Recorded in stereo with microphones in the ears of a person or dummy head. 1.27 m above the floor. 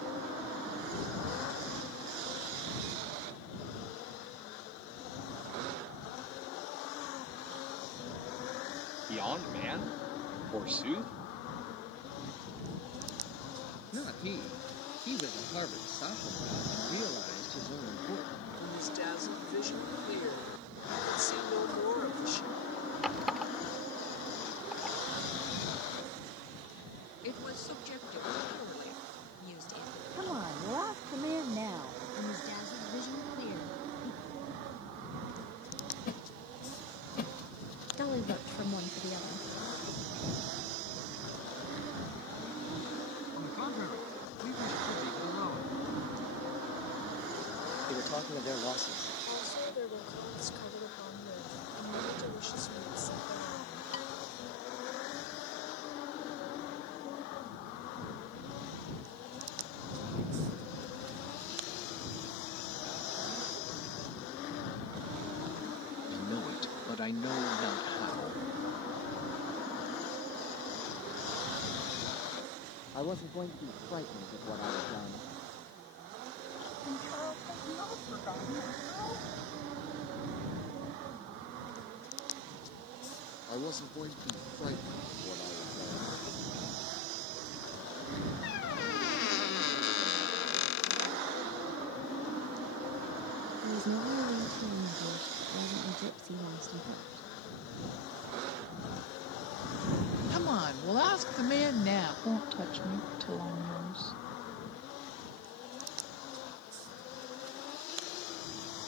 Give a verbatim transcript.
Beyond man? Forsooth? Not he. He was a Harvard sophomore and realized his own importance. When his dazzled vision cleared, he could see no more of the ship. It was subjective, poorly used in. Come on, we're off command now. When his dazzled vision cleared. Dolly looked from one to the other. On the contrary, we were pretty alone. They were talking of their losses. Also, there were clothes covered upon the earth, and many delicious meats set around. I know it, but I know not how. I wasn't going to be frightened of what I had done. And Charles has not forgotten himself. I wasn't going to be frightened of what I had done. There was no way to remember it wasn't a gypsy lost in thought. Come on, we'll ask the man now. Won't touch me till I'm yours.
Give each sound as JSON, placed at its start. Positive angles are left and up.
{"t": 9.1, "sound": "a man speaking", "side_deg": -5}
{"t": 13.9, "sound": "a woman speaking", "side_deg": 35}
{"t": 18.6, "sound": "a woman speaking", "side_deg": 85}
{"t": 23.0, "sound": "a running tap", "side_deg": 0}
{"t": 27.2, "sound": "a woman speaking", "side_deg": 80}
{"t": 30.1, "sound": "a woman speaking", "side_deg": -20}
{"t": 32.2, "sound": "a woman speaking", "side_deg": 75}
{"t": 36.1, "sound": "a whoosh", "side_deg": 50}
{"t": 38.0, "sound": "a woman speaking", "side_deg": 50}
{"t": 43.4, "sound": "a man speaking", "side_deg": 70}
{"t": 47.9, "sound": "a man speaking", "side_deg": 20}
{"t": 49.3, "sound": "a woman speaking", "side_deg": 55}
{"t": 53.9, "sound": "dishes clattering", "side_deg": 45}
{"t": 66.1, "sound": "a man speaking", "side_deg": 25}
{"t": 72.9, "sound": "a man speaking", "side_deg": 20}
{"t": 76.8, "sound": "a woman speaking", "side_deg": 20}
{"t": 83.5, "sound": "a man speaking", "side_deg": 30}
{"t": 88.4, "sound": "a squeak", "side_deg": 55}
{"t": 93.6, "sound": "a woman speaking", "side_deg": -75}
{"t": 100.3, "sound": "a woman speaking", "side_deg": 65}
{"t": 102.2, "sound": "a woman speaking", "side_deg": 5}